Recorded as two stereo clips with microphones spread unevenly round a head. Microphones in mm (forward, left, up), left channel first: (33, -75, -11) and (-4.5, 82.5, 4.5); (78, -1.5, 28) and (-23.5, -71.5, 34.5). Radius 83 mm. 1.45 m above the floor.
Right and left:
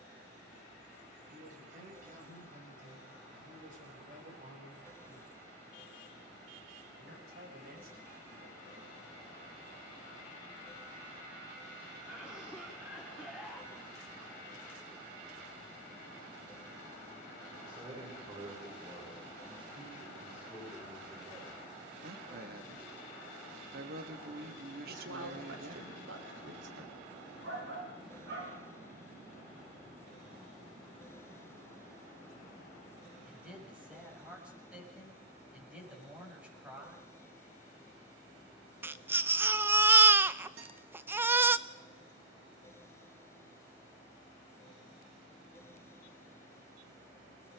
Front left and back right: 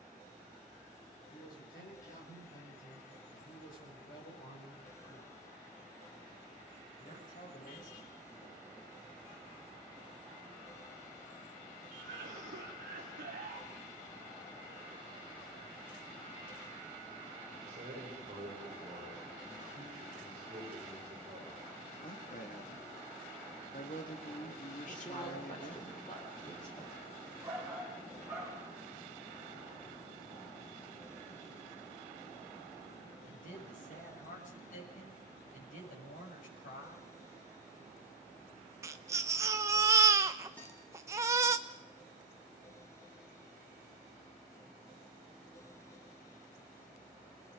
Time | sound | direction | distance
1.3 | a man speaking | 60° left | 7 m
7.0 | a man speaking | 75° left | 9 m
12.0 | a cough | 170° right | 3.5 m
17.5 | a man speaking | 165° left | 8.5 m
22.0 | a man speaking | 75° left | 2 m
24.9 | a woman speaking | 95° left | 5 m
27.4 | a shout | 135° left | 2.5 m
33.2 | a man speaking | 20° left | 7 m
38.8 | a baby crying | 165° left | 0.6 m
40.6 | a guitar | 115° left | 4 m